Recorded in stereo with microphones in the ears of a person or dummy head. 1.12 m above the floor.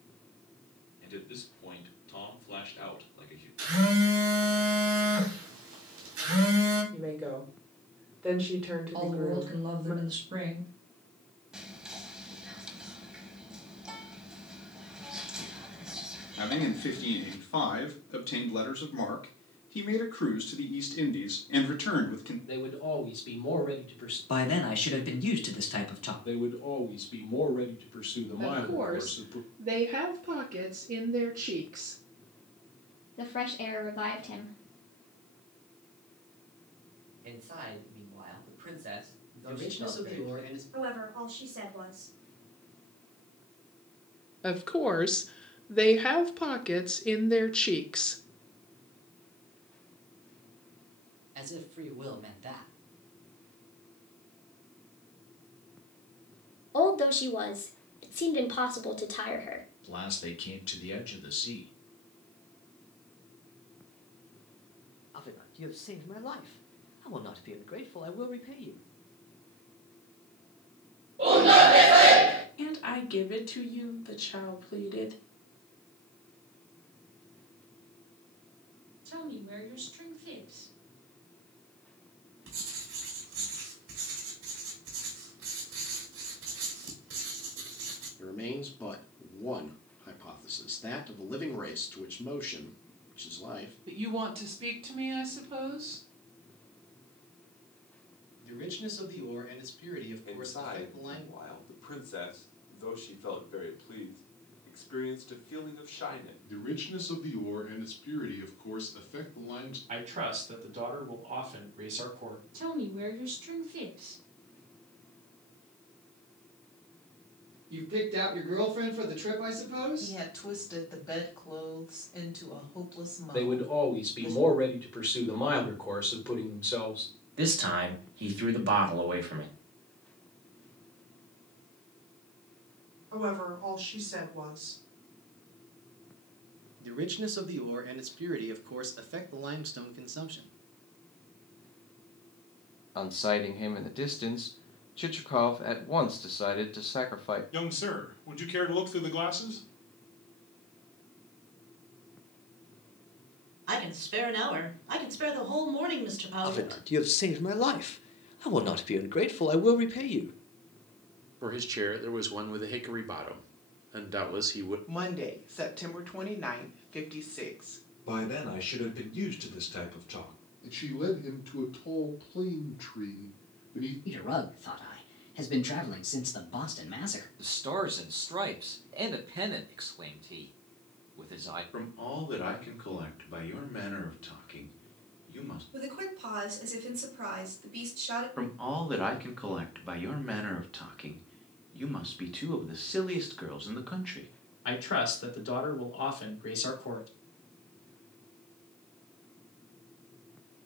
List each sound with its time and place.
1.0 s a man speaking: 65° left (ahead or behind), 2.5 m
3.6 s a phone buzzing: 85° right, 2 m
6.9 s a woman speaking: 5° right (ahead or behind), 1.3 m
8.9 s a woman speaking: 35° right (ahead or behind), 1.1 m
11.5 s whispering: 5° right (ahead or behind), 0.7 m
16.4 s a man speaking: 65° left (ahead or behind), 1.4 m
22.5 s a man speaking: 65° left (ahead or behind), 1.3 m
24.3 s a man speaking: 85° left, 1.7 m
26.2 s a man speaking: 70° left (ahead or behind), 1.3 m
28.4 s a woman speaking: 40° right (ahead or behind), 0.7 m
33.2 s a woman speaking: 40° left (ahead or behind), 0.7 m
37.2 s a man speaking: 50° right (ahead or behind), 3 m
39.4 s a man speaking: 75° left (ahead or behind), 3 m
40.7 s a woman speaking: 70° right (ahead or behind), 2 m
44.4 s a woman speaking: 5° left (ahead or behind), 0.5 m
51.4 s a man speaking: 40° right (ahead or behind), 1.0 m
56.7 s a woman speaking: 40° left (ahead or behind), 0.9 m
59.8 s a man speaking: 70° left (ahead or behind), 1.6 m
65.1 s a man speaking: 30° left (ahead or behind), 0.6 m
71.2 s a shout: 45° right (ahead or behind), 1.8 m
72.6 s a woman speaking: 70° left (ahead or behind), 2.5 m
79.0 s a woman speaking: 80° right, 2 m
82.5 s writing: 80° right, 1.7 m
88.2 s a man speaking: 10° left (ahead or behind), 0.7 m
93.9 s a woman speaking: 30° right (ahead or behind), 0.9 m
98.4 s a man speaking: 75° left (ahead or behind), 2.5 m
100.2 s a man speaking: 75° left (ahead or behind), 2.5 m
106.4 s a man speaking: 65° left (ahead or behind), 1.5 m
109.9 s a man speaking: 45° right (ahead or behind), 2.5 m
112.5 s a woman speaking: 70° right (ahead or behind), 2.5 m
117.7 s a woman speaking: 55° right (ahead or behind), 2 m
120.0 s a woman speaking: 15° left (ahead or behind), 1.4 m
123.3 s a man speaking: 10° left (ahead or behind), 1.2 m
127.4 s a man speaking: 60° right (ahead or behind), 1.2 m
133.1 s a woman speaking: 80° right, 3.5 m
136.8 s a man speaking: 80° right, 0.7 m
142.9 s a man speaking: 30° left (ahead or behind), 0.5 m
147.5 s a man speaking: 60° left (ahead or behind), 1.1 m
153.7 s a woman speaking: 60° right (ahead or behind), 1.5 m
156.4 s a man speaking: 35° left (ahead or behind), 0.5 m
161.4 s a man speaking: 20° right (ahead or behind), 0.6 m
164.9 s a woman speaking: 5° left (ahead or behind), 0.8 m
168.1 s a man speaking: 70° left (ahead or behind), 1.6 m
170.6 s a man speaking: 55° left (ahead or behind), 1.3 m
174.1 s a man speaking: 80° left, 1.7 m
177.4 s a man speaking: 25° right (ahead or behind), 0.6 m
181.7 s a man speaking: 65° left (ahead or behind), 1.2 m
185.7 s a woman speaking: 65° right (ahead or behind), 3.5 m
188.4 s a man speaking: 5° right (ahead or behind), 0.9 m
194.7 s a man speaking: 80° left, 1.8 m